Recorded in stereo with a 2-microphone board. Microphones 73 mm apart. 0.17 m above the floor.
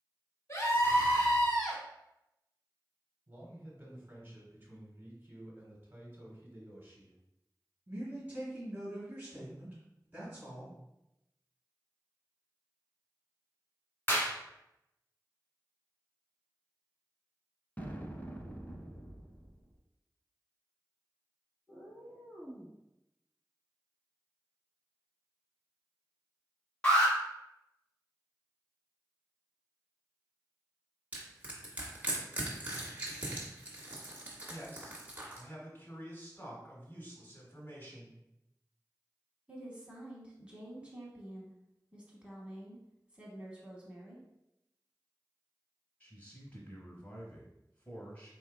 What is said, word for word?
Long had been the friendship between Rikyū and the Taito Hideyoshi. Merely taking note of your statement, that's all. Yes, I have a curious stock of useless information. It is signed Jane Champion, Mister Dalmain, said Nurse Rosemary. She seemed to be reviving, for she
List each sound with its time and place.
0.5 s a scream: 35° left (ahead or behind), 1.5 m; by 1.8 s 5° right (ahead or behind), 1.3 m
3.3 s a man speaking: 30° right (ahead or behind), 1.6 m
7.9 s a man speaking: 20° right (ahead or behind), 2 m
14.1 s a clap: 30° left (ahead or behind), 1.0 m
17.8 s an explosion: 25° left (ahead or behind), 0.7 m
21.7 s a cat meowing: 10° right (ahead or behind), 1.7 m
26.8 s an alarm: 10° left (ahead or behind), 1.9 m
31.1 s crushing: 20° right (ahead or behind), 1.2 m
34.5 s a man speaking: 30° left (ahead or behind), 1.5 m
39.5 s a woman speaking: 15° right (ahead or behind), 1.0 m
46.0 s a man speaking: 25° left (ahead or behind), 1.1 m